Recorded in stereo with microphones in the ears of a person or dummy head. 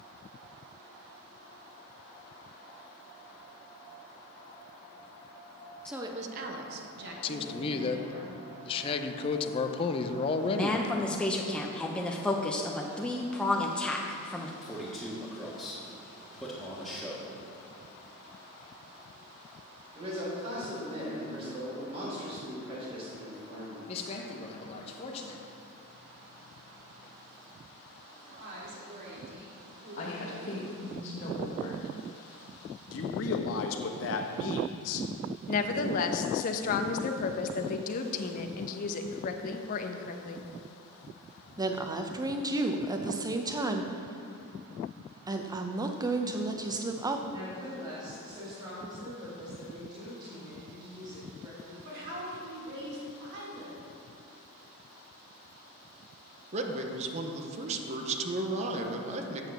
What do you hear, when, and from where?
5.8 s a woman speaking: 5° left (ahead or behind), 0.5 m; by 8.2 s 70° right (ahead or behind), 3.5 m
7.2 s a man speaking: 30° left (ahead or behind), 0.6 m
10.4 s a woman speaking: 5° left (ahead or behind), 0.8 m
14.6 s a man speaking: centre (ahead or behind), 1.5 m
19.9 s a man speaking: 35° right (ahead or behind), 4 m
23.9 s a man speaking: 35° left (ahead or behind), 1.0 m
28.3 s a woman speaking: 60° right (ahead or behind), 2.5 m
30.0 s a woman speaking: 40° left (ahead or behind), 1.1 m
32.9 s a man speaking: 80° left, 0.9 m
35.5 s a woman speaking: 50° left (ahead or behind), 0.8 m
41.6 s a woman speaking: 20° right (ahead or behind), 0.6 m
47.3 s a woman speaking: 20° right (ahead or behind), 2 m
51.9 s a woman speaking: 65° right (ahead or behind), 3 m
56.5 s a man speaking: 40° right (ahead or behind), 1.0 m